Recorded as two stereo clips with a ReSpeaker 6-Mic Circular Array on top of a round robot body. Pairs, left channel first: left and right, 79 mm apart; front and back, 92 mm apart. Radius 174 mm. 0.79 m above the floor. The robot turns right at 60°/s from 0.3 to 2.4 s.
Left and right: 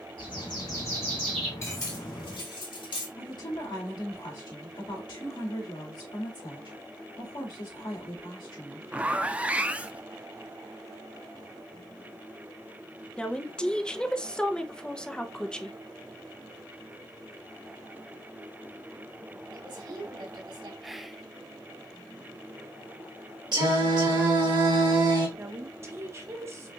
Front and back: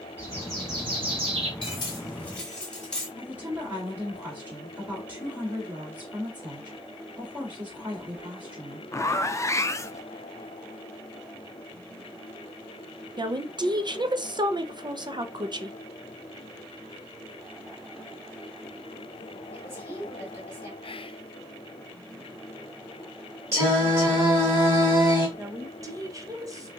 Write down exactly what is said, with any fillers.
At the timber island in question, about two hundred yards from its edge, the horse is quietly pasturing. No, indeed, she never saw me before, so how could she? It was he who lifted the step. Time. No, indeed, she never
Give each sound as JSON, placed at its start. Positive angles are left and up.
{"t": 0.2, "sound": "a bird", "azimuth_deg": 110, "distance_m": 2.0}
{"t": 1.6, "sound": "cutlery clinking", "azimuth_deg": 35, "distance_m": 1.8}
{"t": 3.2, "sound": "a woman speaking", "azimuth_deg": 110, "distance_m": 2.0}
{"t": 8.9, "sound": "a zipper", "azimuth_deg": -25, "distance_m": 0.7}
{"t": 13.2, "sound": "a woman speaking", "azimuth_deg": 165, "distance_m": 0.8}
{"t": 19.5, "sound": "a woman speaking", "azimuth_deg": -115, "distance_m": 3.0}
{"t": 20.8, "sound": "whispering", "azimuth_deg": 0, "distance_m": 0.6}
{"t": 23.5, "sound": "singing", "azimuth_deg": -120, "distance_m": 1.9}
{"t": 25.4, "sound": "a woman speaking", "azimuth_deg": -135, "distance_m": 1.3}